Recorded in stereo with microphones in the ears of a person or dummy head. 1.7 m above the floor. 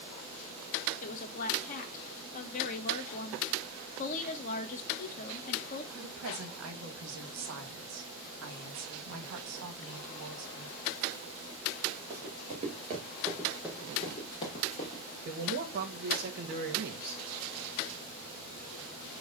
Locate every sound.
1.0 s a woman speaking: 45° left (ahead or behind), 1.6 m
5.9 s a woman speaking: 80° right, 2 m
12.1 s running footsteps: 40° right (ahead or behind), 3 m; by 15.0 s 40° left (ahead or behind), 2.5 m
15.2 s a man speaking: 45° right (ahead or behind), 2 m